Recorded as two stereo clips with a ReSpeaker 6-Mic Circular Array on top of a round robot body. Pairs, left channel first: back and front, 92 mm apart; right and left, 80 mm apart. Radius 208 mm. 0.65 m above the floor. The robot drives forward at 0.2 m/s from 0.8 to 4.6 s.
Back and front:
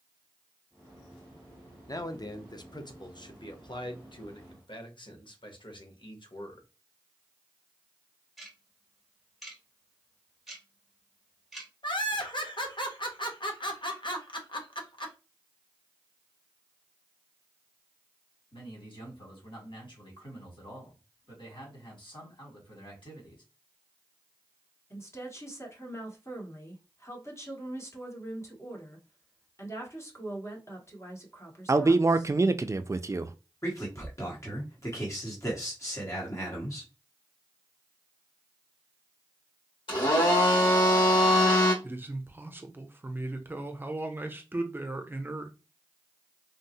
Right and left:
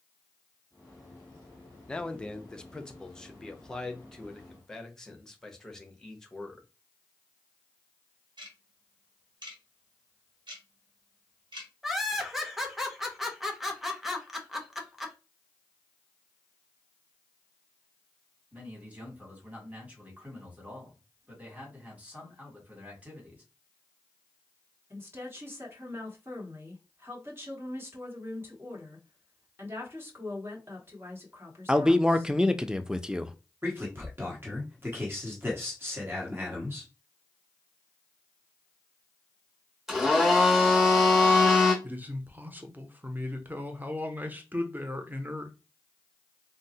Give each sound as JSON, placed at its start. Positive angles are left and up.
{"t": 1.9, "sound": "a man speaking", "azimuth_deg": -165, "distance_m": 0.7}
{"t": 8.4, "sound": "ticking", "azimuth_deg": 90, "distance_m": 1.2}
{"t": 11.8, "sound": "laughter", "azimuth_deg": 175, "distance_m": 1.0}
{"t": 18.5, "sound": "a man speaking", "azimuth_deg": 160, "distance_m": 2.0}
{"t": 24.9, "sound": "a woman speaking", "azimuth_deg": 135, "distance_m": 1.4}
{"t": 31.7, "sound": "a man speaking", "azimuth_deg": 15, "distance_m": 0.5}
{"t": 33.6, "sound": "a man speaking", "azimuth_deg": 140, "distance_m": 1.3}
{"t": 39.9, "sound": "a blender", "azimuth_deg": 175, "distance_m": 2.0}
{"t": 41.8, "sound": "a man speaking", "azimuth_deg": 45, "distance_m": 0.7}